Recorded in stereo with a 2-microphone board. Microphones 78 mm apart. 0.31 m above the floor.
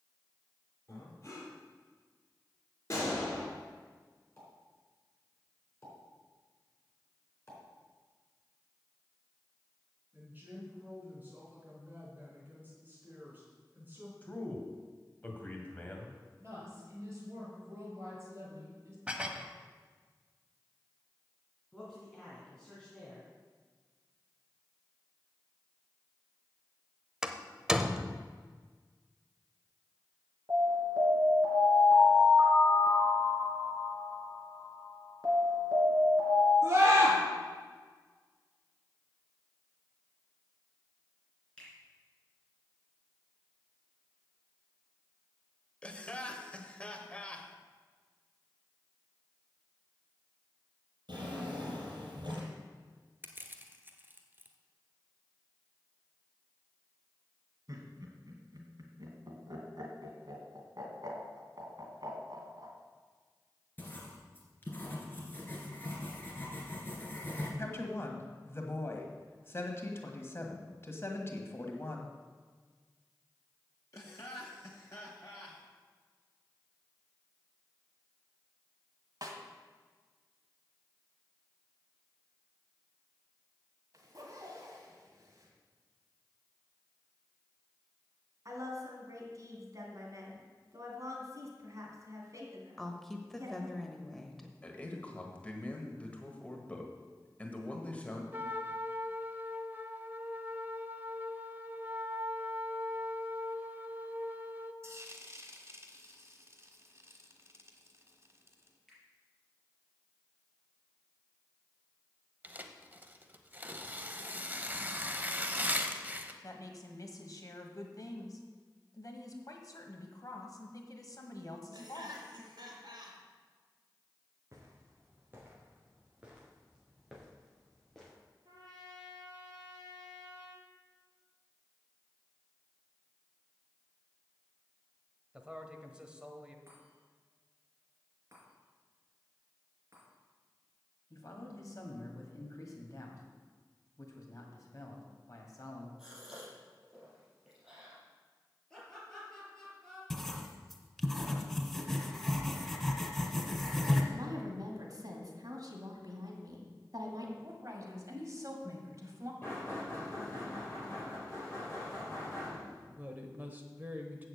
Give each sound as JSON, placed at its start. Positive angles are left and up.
{"t": 0.9, "sound": "breathing", "side_deg": 40, "distance_m": 3.5}
{"t": 2.9, "sound": "a gunshot", "side_deg": 40, "distance_m": 3.0}
{"t": 4.4, "sound": "a pop", "side_deg": 35, "distance_m": 4.0}
{"t": 10.1, "sound": "a woman speaking", "side_deg": -20, "distance_m": 4.0}
{"t": 14.2, "sound": "a man speaking", "side_deg": 25, "distance_m": 2.0}
{"t": 16.4, "sound": "a woman speaking", "side_deg": -35, "distance_m": 5.5}
{"t": 19.1, "sound": "dishes clattering", "side_deg": -15, "distance_m": 1.0}
{"t": 21.7, "sound": "a man speaking", "side_deg": 5, "distance_m": 2.5}
{"t": 27.2, "sound": "a door slam", "side_deg": -5, "distance_m": 0.6}
{"t": 30.5, "sound": "an alarm", "side_deg": -60, "distance_m": 3.0}
{"t": 36.6, "sound": "a scream", "side_deg": -35, "distance_m": 5.0}
{"t": 41.6, "sound": "a finger snap", "side_deg": 15, "distance_m": 3.5}
{"t": 45.8, "sound": "laughter", "side_deg": 15, "distance_m": 0.9}
{"t": 51.1, "sound": "a drawer", "side_deg": -85, "distance_m": 4.5}
{"t": 53.2, "sound": "crushing", "side_deg": -30, "distance_m": 1.2}
{"t": 57.7, "sound": "laughter", "side_deg": -60, "distance_m": 2.5}
{"t": 63.8, "sound": "writing", "side_deg": 25, "distance_m": 2.0}
{"t": 67.6, "sound": "a woman speaking", "side_deg": 35, "distance_m": 1.5}
{"t": 73.9, "sound": "laughter", "side_deg": 45, "distance_m": 1.6}
{"t": 79.2, "sound": "a snare drum", "side_deg": -55, "distance_m": 1.5}
{"t": 83.9, "sound": "a zipper", "side_deg": -50, "distance_m": 1.9}
{"t": 88.5, "sound": "a woman speaking", "side_deg": -45, "distance_m": 3.0}
{"t": 92.8, "sound": "a woman speaking", "side_deg": 5, "distance_m": 1.2}
{"t": 94.6, "sound": "a man speaking", "side_deg": 20, "distance_m": 1.5}
{"t": 98.3, "sound": "a trumpet", "side_deg": -25, "distance_m": 0.6}
{"t": 104.8, "sound": "frying", "side_deg": -40, "distance_m": 1.4}
{"t": 108.9, "sound": "a finger snap", "side_deg": 5, "distance_m": 5.5}
{"t": 112.4, "sound": "tearing paper", "side_deg": -25, "distance_m": 0.8}
{"t": 116.4, "sound": "a woman speaking", "side_deg": 55, "distance_m": 1.5}
{"t": 121.7, "sound": "laughter", "side_deg": -70, "distance_m": 3.0}
{"t": 124.5, "sound": "footsteps", "side_deg": -40, "distance_m": 3.5}
{"t": 128.4, "sound": "a trumpet", "side_deg": -60, "distance_m": 3.0}
{"t": 135.3, "sound": "a man speaking", "side_deg": -10, "distance_m": 1.1}
{"t": 136.7, "sound": "a chime", "side_deg": -40, "distance_m": 4.5}
{"t": 141.1, "sound": "a man speaking", "side_deg": 50, "distance_m": 2.0}
{"t": 146.0, "sound": "a gasp", "side_deg": -10, "distance_m": 5.0}
{"t": 148.7, "sound": "laughter", "side_deg": 10, "distance_m": 5.0}
{"t": 150.1, "sound": "writing", "side_deg": 5, "distance_m": 1.5}
{"t": 154.1, "sound": "a woman speaking", "side_deg": -60, "distance_m": 2.0}
{"t": 157.4, "sound": "a woman speaking", "side_deg": -50, "distance_m": 2.0}
{"t": 159.4, "sound": "knocking", "side_deg": 30, "distance_m": 5.0}
{"t": 162.9, "sound": "a woman speaking", "side_deg": -25, "distance_m": 1.2}